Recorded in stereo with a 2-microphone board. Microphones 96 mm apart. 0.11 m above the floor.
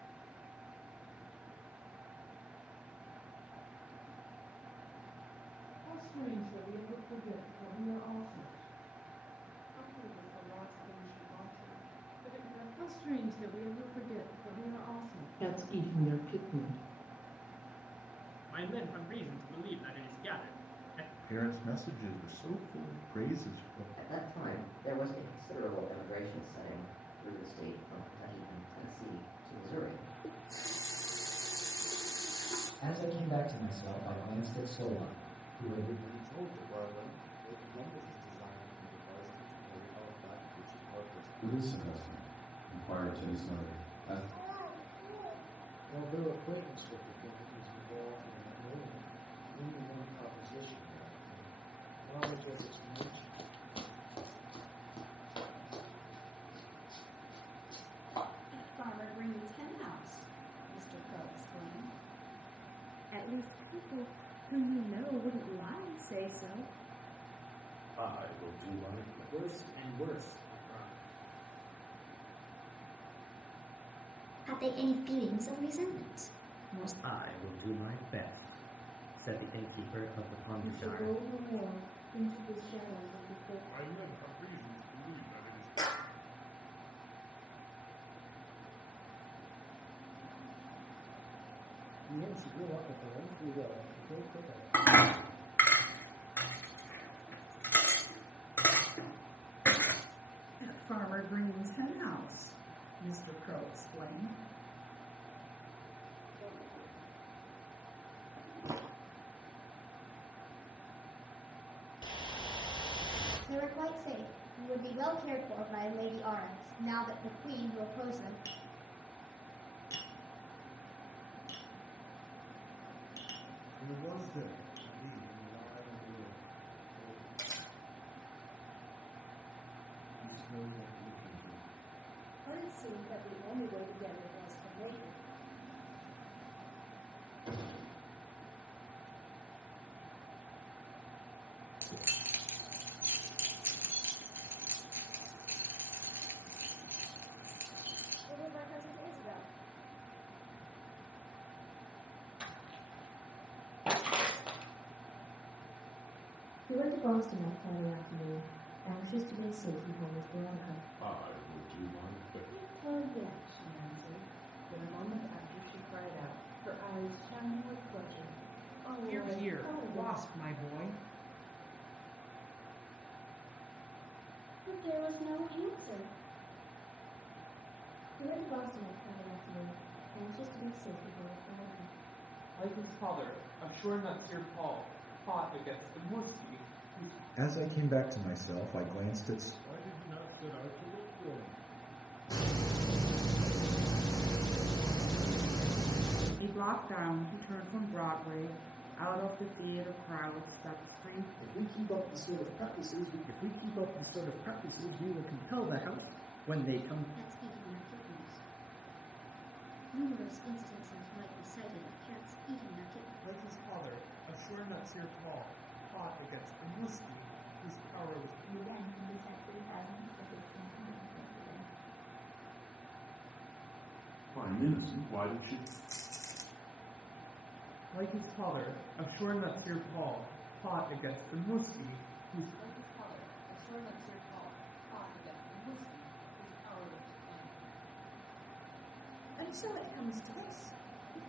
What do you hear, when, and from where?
5.8 s a woman speaking: 60° left (ahead or behind), 4 m
9.8 s a woman speaking: 20° left (ahead or behind), 4 m
12.8 s a woman speaking: centre (ahead or behind), 1.3 m
15.4 s a woman speaking: 20° left (ahead or behind), 2 m
18.5 s a man speaking: 10° left (ahead or behind), 1.4 m
21.1 s a man speaking: 30° left (ahead or behind), 1.6 m
24.0 s a man speaking: 65° left (ahead or behind), 5.5 m
30.2 s a running tap: 40° left (ahead or behind), 1.1 m
32.8 s a man speaking: 65° left (ahead or behind), 4.5 m
36.0 s a man speaking: 45° right (ahead or behind), 2.5 m
41.4 s a man speaking: 65° left (ahead or behind), 3.5 m
44.3 s a child speaking: 35° right (ahead or behind), 3 m
45.9 s a man speaking: 55° left (ahead or behind), 2.5 m
52.2 s running footsteps: 10° left (ahead or behind), 0.8 m; by 58.3 s 55° left (ahead or behind), 6.5 m
58.5 s a woman speaking: 5° right (ahead or behind), 3 m
63.1 s a woman speaking: 25° right (ahead or behind), 1.2 m
68.0 s a man speaking: 35° right (ahead or behind), 4 m
69.3 s a man speaking: 30° right (ahead or behind), 2.5 m
74.5 s a woman speaking: centre (ahead or behind), 2.0 m
77.0 s a man speaking: 25° left (ahead or behind), 1.3 m
80.6 s a woman speaking: 40° left (ahead or behind), 1.7 m
83.7 s a man speaking: 40° left (ahead or behind), 1.6 m
85.8 s a clap: 55° left (ahead or behind), 2 m
92.1 s a man speaking: 30° right (ahead or behind), 1.6 m
94.7 s dishes clattering: 25° left (ahead or behind), 1.0 m
100.6 s a woman speaking: 30° left (ahead or behind), 1.8 m
106.4 s a drawer: 35° right (ahead or behind), 0.8 m
112.0 s a whoosh: 60° left (ahead or behind), 1.2 m
113.5 s a woman speaking: 35° right (ahead or behind), 1.9 m
118.5 s tapping: 40° left (ahead or behind), 1.5 m
123.8 s a man speaking: 30° left (ahead or behind), 1.6 m
127.4 s a camera shutter: 35° left (ahead or behind), 1.8 m
130.2 s a man speaking: 20° left (ahead or behind), 2.5 m
132.4 s a woman speaking: 35° right (ahead or behind), 4 m
137.5 s a gunshot: 55° right (ahead or behind), 3 m
141.8 s keys jangling: 25° right (ahead or behind), 1.1 m
148.3 s a woman speaking: 35° right (ahead or behind), 2.5 m
152.4 s crushing: 10° right (ahead or behind), 2 m
156.7 s a woman speaking: 40° left (ahead or behind), 2.5 m
161.0 s a man speaking: 65° left (ahead or behind), 3 m
162.5 s a woman speaking: 50° right (ahead or behind), 3 m
169.1 s a woman speaking: centre (ahead or behind), 1.6 m
174.7 s a woman speaking: 55° right (ahead or behind), 3.5 m
178.2 s a woman speaking: 45° left (ahead or behind), 3 m
182.6 s a woman speaking: 15° left (ahead or behind), 4 m
187.4 s a man speaking: 40° left (ahead or behind), 1.4 m
189.6 s a man speaking: 20° right (ahead or behind), 1.3 m
192.3 s a hiss: 45° left (ahead or behind), 3 m
196.4 s a woman speaking: 20° left (ahead or behind), 1.2 m
201.4 s a man speaking: 50° left (ahead or behind), 3 m
203.3 s a man speaking: 20° right (ahead or behind), 1.2 m
207.2 s a woman speaking: 5° left (ahead or behind), 1.3 m
213.2 s a woman speaking: 35° left (ahead or behind), 1.4 m
218.4 s a woman speaking: 25° left (ahead or behind), 5.5 m
224.3 s a man speaking: 25° left (ahead or behind), 3 m
225.7 s keys jangling: 35° left (ahead or behind), 0.9 m
227.9 s a woman speaking: 25° left (ahead or behind), 1.3 m
232.6 s a woman speaking: 60° left (ahead or behind), 4.5 m
239.4 s a woman speaking: 35° left (ahead or behind), 1.4 m